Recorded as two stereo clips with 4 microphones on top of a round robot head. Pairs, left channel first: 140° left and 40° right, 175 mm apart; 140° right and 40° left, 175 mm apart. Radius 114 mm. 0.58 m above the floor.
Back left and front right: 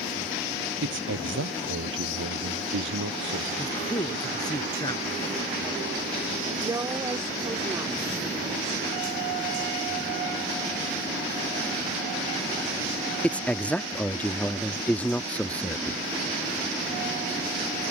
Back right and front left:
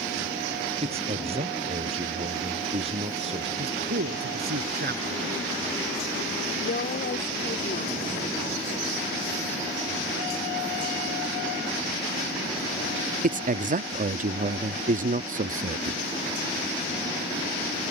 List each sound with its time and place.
0.8 s a man speaking: 20° right
3.6 s a man speaking: 70° left
6.6 s a woman speaking: 110° right
13.2 s a man speaking: 60° left